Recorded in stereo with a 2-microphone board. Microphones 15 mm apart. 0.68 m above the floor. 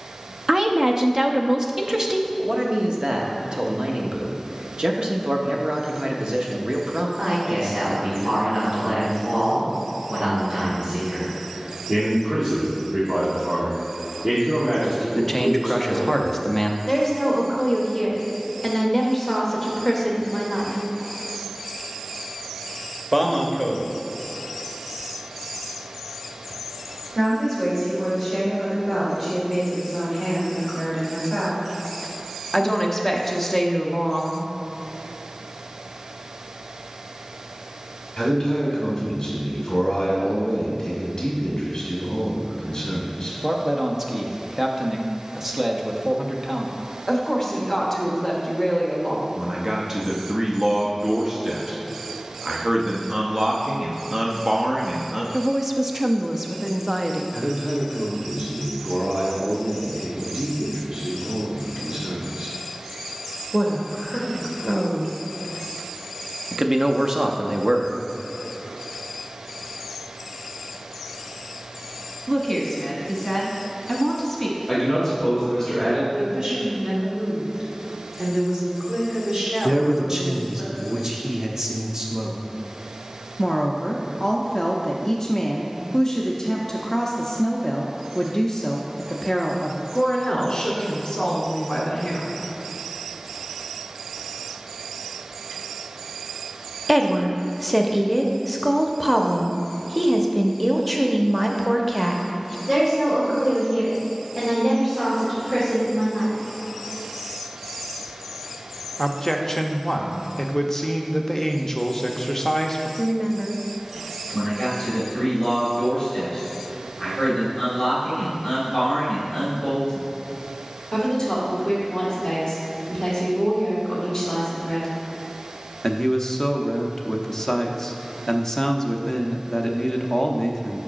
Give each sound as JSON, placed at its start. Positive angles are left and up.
{"t": 0.5, "sound": "a woman speaking", "side_deg": -25, "distance_m": 0.6}
{"t": 2.4, "sound": "a man speaking", "side_deg": -60, "distance_m": 0.9}
{"t": 7.2, "sound": "a man speaking", "side_deg": -60, "distance_m": 2.5}
{"t": 11.9, "sound": "a man speaking", "side_deg": -45, "distance_m": 1.6}
{"t": 15.1, "sound": "a man speaking", "side_deg": 10, "distance_m": 0.6}
{"t": 16.9, "sound": "a woman speaking", "side_deg": 20, "distance_m": 1.0}
{"t": 23.1, "sound": "a man speaking", "side_deg": 10, "distance_m": 0.8}
{"t": 27.1, "sound": "a woman speaking", "side_deg": -10, "distance_m": 2.5}
{"t": 32.5, "sound": "a woman speaking", "side_deg": 10, "distance_m": 0.8}
{"t": 38.2, "sound": "a man speaking", "side_deg": 40, "distance_m": 2.0}
{"t": 43.4, "sound": "a man speaking", "side_deg": -20, "distance_m": 0.8}
{"t": 47.1, "sound": "a woman speaking", "side_deg": 20, "distance_m": 1.0}
{"t": 49.4, "sound": "a man speaking", "side_deg": -25, "distance_m": 0.8}
{"t": 55.3, "sound": "a woman speaking", "side_deg": -20, "distance_m": 0.5}
{"t": 57.3, "sound": "a man speaking", "side_deg": -40, "distance_m": 1.3}
{"t": 63.5, "sound": "a woman speaking", "side_deg": 0, "distance_m": 1.1}
{"t": 66.5, "sound": "a man speaking", "side_deg": -20, "distance_m": 0.6}
{"t": 72.3, "sound": "a woman speaking", "side_deg": 25, "distance_m": 1.1}
{"t": 74.7, "sound": "a man speaking", "side_deg": 0, "distance_m": 2.5}
{"t": 76.1, "sound": "a woman speaking", "side_deg": -60, "distance_m": 2.0}
{"t": 79.6, "sound": "a man speaking", "side_deg": -25, "distance_m": 0.9}
{"t": 83.4, "sound": "a woman speaking", "side_deg": 30, "distance_m": 0.5}
{"t": 89.9, "sound": "a woman speaking", "side_deg": 45, "distance_m": 1.8}
{"t": 96.9, "sound": "a woman speaking", "side_deg": 10, "distance_m": 0.7}
{"t": 102.7, "sound": "a woman speaking", "side_deg": -35, "distance_m": 2.5}
{"t": 109.0, "sound": "a man speaking", "side_deg": 30, "distance_m": 0.6}
{"t": 113.0, "sound": "a woman speaking", "side_deg": -20, "distance_m": 0.5}
{"t": 114.3, "sound": "a man speaking", "side_deg": 25, "distance_m": 2.0}
{"t": 120.9, "sound": "a woman speaking", "side_deg": 10, "distance_m": 2.5}
{"t": 125.8, "sound": "a man speaking", "side_deg": 25, "distance_m": 0.6}